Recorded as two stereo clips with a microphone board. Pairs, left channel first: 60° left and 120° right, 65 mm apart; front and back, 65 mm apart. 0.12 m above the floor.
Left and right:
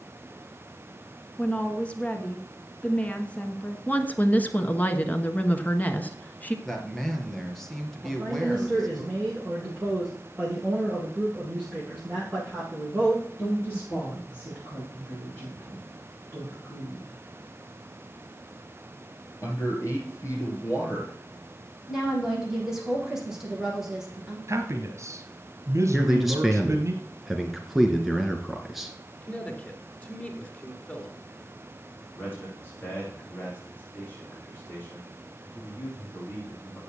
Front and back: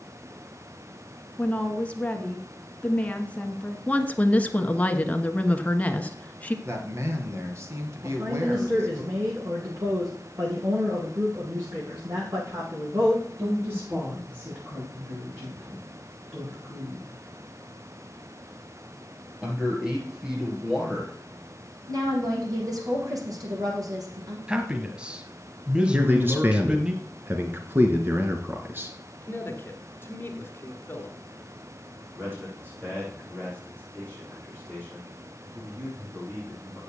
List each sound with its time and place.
1.4 s a woman speaking: 30° left, 1.1 m
3.9 s a woman speaking: 40° left, 1.1 m
6.7 s a man speaking: 145° left, 2 m
8.0 s a man speaking: 155° left, 6.5 m
13.4 s a woman speaking: 120° left, 6.5 m
19.4 s a man speaking: 100° left, 6 m
21.9 s a woman speaking: 160° left, 4.5 m
24.5 s a man speaking: 115° right, 1.7 m
25.9 s a man speaking: 155° left, 1.3 m
29.2 s a man speaking: 10° left, 2 m
32.1 s a man speaking: 120° left, 6 m